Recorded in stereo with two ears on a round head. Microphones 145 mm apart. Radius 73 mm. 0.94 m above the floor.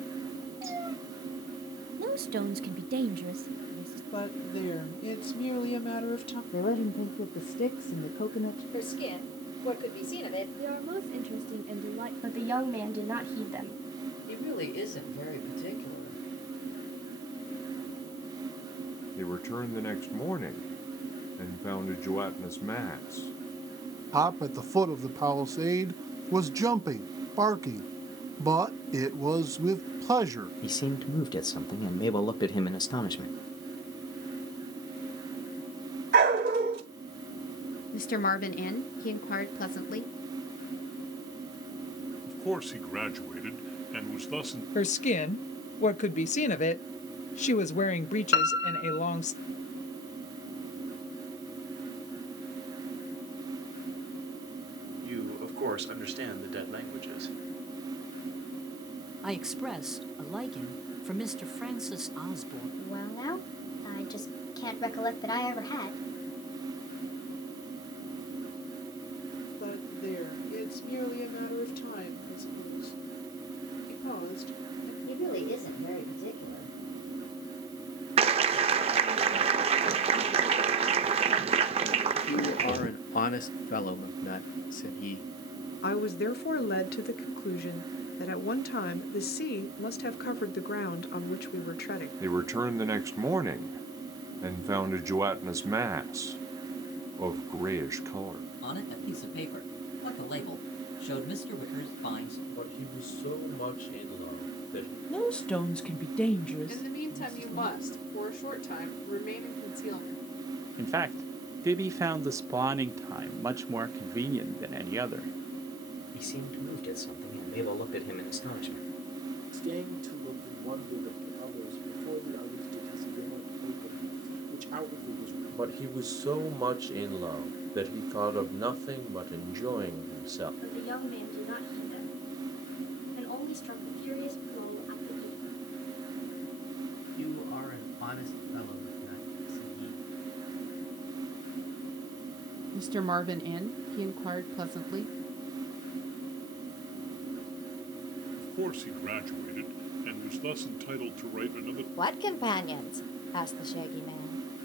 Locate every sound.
0.6 s a cat meowing: 20° right (ahead or behind), 1.8 m
2.0 s a woman speaking: 65° right (ahead or behind), 0.7 m
4.1 s a woman speaking: 35° left (ahead or behind), 1.6 m
6.5 s a woman speaking: 50° left (ahead or behind), 0.5 m
8.7 s a woman speaking: 35° left (ahead or behind), 2.5 m
10.6 s a woman speaking: 45° right (ahead or behind), 0.6 m
12.2 s a woman speaking: 20° right (ahead or behind), 0.9 m
14.3 s a woman speaking: 80° left, 4 m
19.2 s a man speaking: 15° left (ahead or behind), 0.5 m
24.1 s a man speaking: 20° right (ahead or behind), 0.5 m
30.6 s a man speaking: 25° left (ahead or behind), 0.7 m
36.1 s a dog barking: 70° right (ahead or behind), 2.5 m
37.9 s a woman speaking: 55° left (ahead or behind), 0.8 m
42.3 s a man speaking: centre (ahead or behind), 0.8 m
44.8 s a woman speaking: 45° left (ahead or behind), 0.7 m
48.3 s a piano: 75° left (ahead or behind), 0.9 m
55.0 s a man speaking: 75° right (ahead or behind), 2 m
59.2 s a man speaking: 5° right (ahead or behind), 0.8 m
62.8 s a woman speaking: 25° left (ahead or behind), 1.6 m
69.6 s a woman speaking: 65° left (ahead or behind), 2.5 m
75.1 s a woman speaking: 80° left, 4 m
78.2 s a clap: 35° right (ahead or behind), 0.7 m
82.3 s a man speaking: 55° left (ahead or behind), 0.8 m
85.8 s a woman speaking: 65° left (ahead or behind), 0.9 m
92.2 s a man speaking: 20° right (ahead or behind), 0.7 m
98.6 s a man speaking: 85° left, 6 m
102.5 s a man speaking: 60° left (ahead or behind), 4.5 m
105.1 s a woman speaking: 5° left (ahead or behind), 1.1 m
106.7 s a woman speaking: 55° left (ahead or behind), 2.5 m
110.8 s a man speaking: 20° right (ahead or behind), 0.5 m
116.1 s a man speaking: 70° left (ahead or behind), 4 m
119.5 s a man speaking: 55° right (ahead or behind), 1.8 m
125.5 s a man speaking: 20° right (ahead or behind), 0.9 m
130.6 s a woman speaking: 80° left, 6.5 m
137.2 s a man speaking: 85° left, 2 m
142.7 s a woman speaking: 25° right (ahead or behind), 0.6 m
148.4 s a man speaking: 55° right (ahead or behind), 0.8 m
152.0 s a woman speaking: 25° left (ahead or behind), 0.6 m